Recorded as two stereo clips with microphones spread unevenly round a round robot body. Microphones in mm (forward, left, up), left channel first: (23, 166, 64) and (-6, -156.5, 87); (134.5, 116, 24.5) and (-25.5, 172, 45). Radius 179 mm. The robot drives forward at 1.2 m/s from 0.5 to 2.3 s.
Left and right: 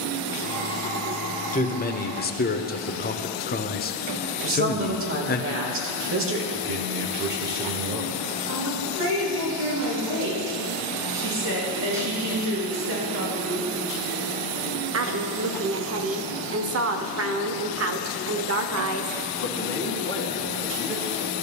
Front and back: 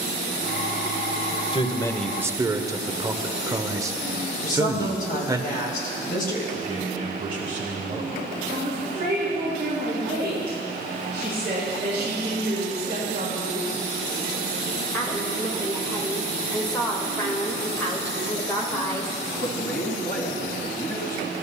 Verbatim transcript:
Through the many, the spirit of the prophet cries, "Soon and past, Mister Companion pushes to the road. I'm afraid we'll hear my way," she said as she eagerly stepped on the roof. I was looking at Hetty and saw the frown and pouch and dark eyes with the ring.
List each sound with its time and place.
1.5 s a man speaking: 25° left, 1.3 m; by 5.4 s 90° left, 1.0 m
4.4 s a woman speaking: 45° right, 2 m
6.5 s a man speaking: 140° right, 1.3 m
8.5 s a woman speaking: 125° right, 5.5 m
14.9 s a woman speaking: 80° right, 1.2 m
19.4 s a man speaking: 15° left, 4 m